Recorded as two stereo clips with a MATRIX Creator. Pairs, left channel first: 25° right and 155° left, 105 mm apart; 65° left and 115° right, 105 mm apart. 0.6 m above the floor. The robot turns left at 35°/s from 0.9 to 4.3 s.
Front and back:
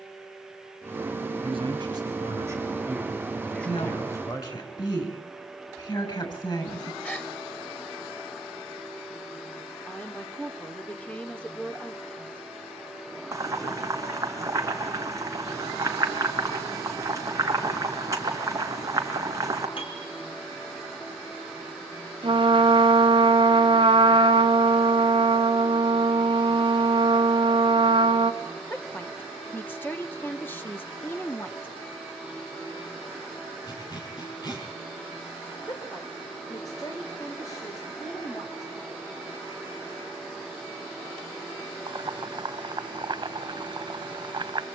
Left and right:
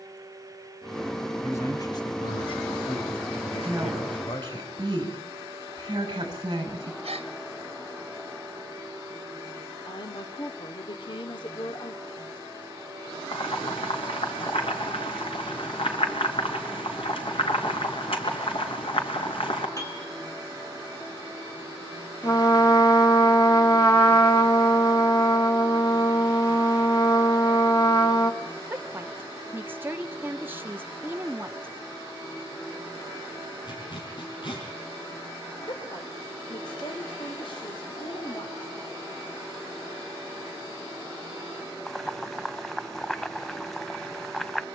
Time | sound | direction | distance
1.4 | a man speaking | 135° left | 3.5 m
3.6 | a woman speaking | 40° right | 6.5 m
7.0 | a gasp | 95° right | 1.6 m
9.9 | a woman speaking | 55° left | 1.9 m
13.3 | boiling | 100° left | 3 m
19.8 | a piano | 5° left | 5 m
22.2 | a trumpet | 120° left | 2 m
28.7 | a woman speaking | 65° right | 0.9 m
33.6 | a zipper | 25° left | 6 m
35.6 | a woman speaking | 30° left | 3 m
41.9 | boiling | 155° left | 0.5 m